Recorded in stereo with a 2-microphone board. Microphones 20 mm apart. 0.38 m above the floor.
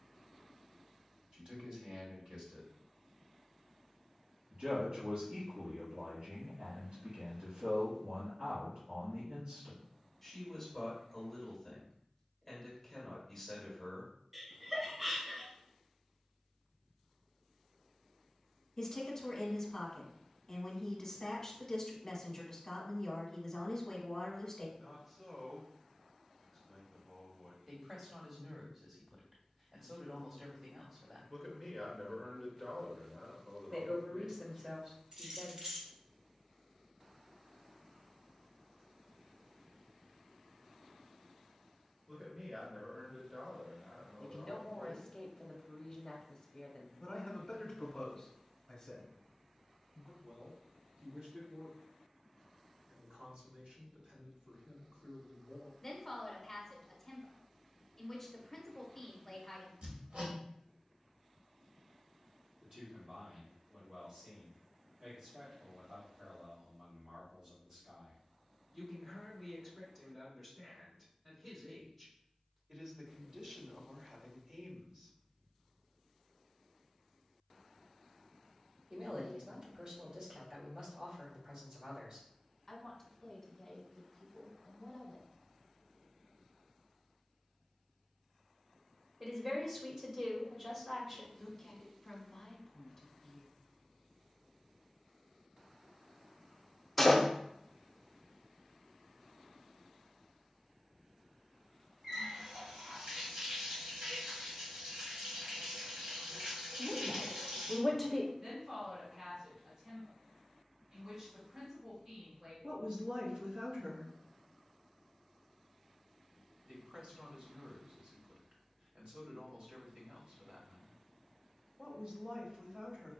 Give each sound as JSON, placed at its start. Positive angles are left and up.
{"t": 1.3, "sound": "a man speaking", "side_deg": -45, "distance_m": 1.6}
{"t": 4.5, "sound": "a man speaking", "side_deg": -60, "distance_m": 2.0}
{"t": 10.2, "sound": "a man speaking", "side_deg": 15, "distance_m": 1.5}
{"t": 14.3, "sound": "laughter", "side_deg": -5, "distance_m": 1.1}
{"t": 18.8, "sound": "a woman speaking", "side_deg": 25, "distance_m": 1.0}
{"t": 24.8, "sound": "a man speaking", "side_deg": -5, "distance_m": 1.3}
{"t": 27.7, "sound": "a woman speaking", "side_deg": -15, "distance_m": 1.5}
{"t": 31.3, "sound": "a man speaking", "side_deg": -10, "distance_m": 0.9}
{"t": 33.7, "sound": "a woman speaking", "side_deg": -35, "distance_m": 1.2}
{"t": 35.1, "sound": "keys jangling", "side_deg": -25, "distance_m": 0.7}
{"t": 42.1, "sound": "a man speaking", "side_deg": -25, "distance_m": 1.0}
{"t": 44.2, "sound": "a woman speaking", "side_deg": 20, "distance_m": 0.8}
{"t": 47.0, "sound": "a man speaking", "side_deg": 25, "distance_m": 0.9}
{"t": 50.2, "sound": "a man speaking", "side_deg": -65, "distance_m": 2.0}
{"t": 55.8, "sound": "a woman speaking", "side_deg": 20, "distance_m": 0.8}
{"t": 59.8, "sound": "hammering", "side_deg": -60, "distance_m": 0.8}
{"t": 62.6, "sound": "a man speaking", "side_deg": -55, "distance_m": 1.6}
{"t": 68.7, "sound": "a man speaking", "side_deg": -15, "distance_m": 1.4}
{"t": 72.7, "sound": "a man speaking", "side_deg": -40, "distance_m": 1.1}
{"t": 78.9, "sound": "a man speaking", "side_deg": -40, "distance_m": 1.1}
{"t": 82.7, "sound": "a woman speaking", "side_deg": 20, "distance_m": 1.3}
{"t": 89.2, "sound": "a woman speaking", "side_deg": -20, "distance_m": 1.1}
{"t": 91.3, "sound": "a woman speaking", "side_deg": 15, "distance_m": 1.2}
{"t": 97.0, "sound": "a door slam", "side_deg": 5, "distance_m": 0.6}
{"t": 102.0, "sound": "a running tap", "side_deg": -60, "distance_m": 1.3}
{"t": 106.8, "sound": "a woman speaking", "side_deg": 10, "distance_m": 0.8}
{"t": 108.4, "sound": "a woman speaking", "side_deg": -35, "distance_m": 1.6}
{"t": 112.6, "sound": "a woman speaking", "side_deg": -50, "distance_m": 1.8}
{"t": 116.7, "sound": "a woman speaking", "side_deg": -45, "distance_m": 1.3}
{"t": 121.8, "sound": "a woman speaking", "side_deg": -55, "distance_m": 1.2}